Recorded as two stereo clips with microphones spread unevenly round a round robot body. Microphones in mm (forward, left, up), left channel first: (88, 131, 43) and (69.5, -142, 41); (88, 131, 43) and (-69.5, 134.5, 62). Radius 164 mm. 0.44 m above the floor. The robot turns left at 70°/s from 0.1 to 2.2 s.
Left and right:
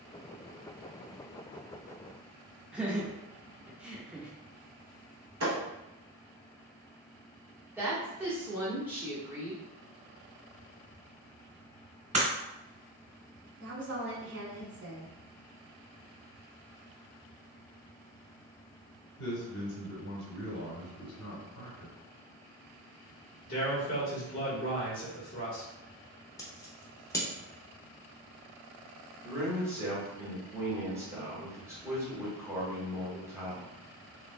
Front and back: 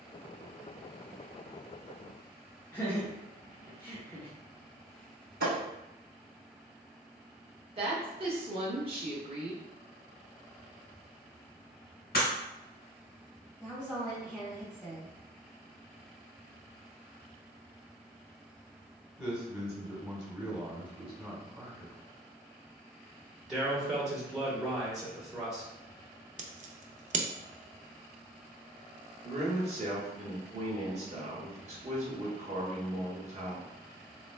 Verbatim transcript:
That's this one, she agreed. That was all Aunt Hannah had said. This, Vincent at once realized, was not practical. Darrow felt his blood rise at the thrust. The room itself, in the Queen Anne style, with exquisite wood carving and marble tile.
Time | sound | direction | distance
2.7 | laughter | 15° right | 0.7 m
5.4 | a thud | 145° right | 0.8 m
7.8 | a woman speaking | 170° right | 0.8 m
12.1 | breaking glass | 30° right | 1.6 m
13.6 | a woman speaking | 80° right | 1.4 m
19.2 | a man speaking | 110° left | 1.7 m
23.5 | a man speaking | 80° left | 1.2 m
26.4 | scissors | 160° left | 0.5 m
29.2 | a man speaking | 170° right | 1.2 m